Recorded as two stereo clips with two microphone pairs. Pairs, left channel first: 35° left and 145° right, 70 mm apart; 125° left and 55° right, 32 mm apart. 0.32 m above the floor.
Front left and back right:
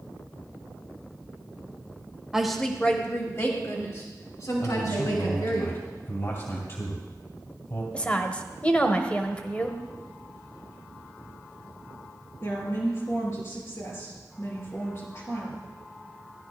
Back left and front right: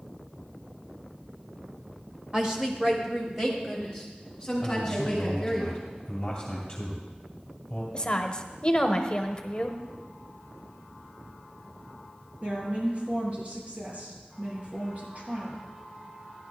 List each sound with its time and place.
2.3 s a woman speaking: 75° right, 1.3 m; by 5.6 s 40° left, 4 m
4.6 s a man speaking: 45° left, 2 m
7.9 s a woman speaking: 95° left, 1.0 m
12.4 s a woman speaking: 10° right, 5.5 m